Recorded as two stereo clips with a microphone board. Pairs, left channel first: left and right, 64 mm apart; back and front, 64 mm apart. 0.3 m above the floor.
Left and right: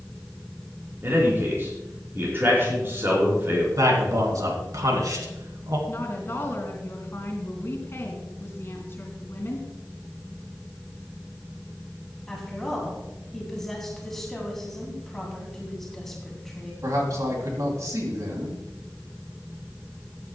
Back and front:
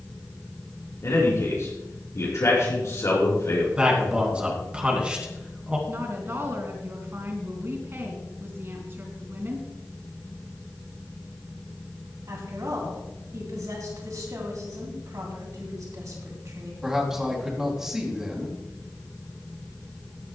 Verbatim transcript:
In any case, the attractions seldom fail. Vagabonds are punished. Oh. Not a dollar of your fine will we pay, was the answer of the women. After all, he possessed the stoicism proper to his desperate trade. Perhaps I could not see then.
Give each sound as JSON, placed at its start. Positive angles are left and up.
{"t": 1.0, "sound": "a man speaking", "azimuth_deg": -140, "distance_m": 4.5}
{"t": 3.8, "sound": "a man speaking", "azimuth_deg": -70, "distance_m": 2.5}
{"t": 5.9, "sound": "a woman speaking", "azimuth_deg": 45, "distance_m": 3.0}
{"t": 12.3, "sound": "a woman speaking", "azimuth_deg": 10, "distance_m": 2.5}
{"t": 16.8, "sound": "a man speaking", "azimuth_deg": -80, "distance_m": 2.5}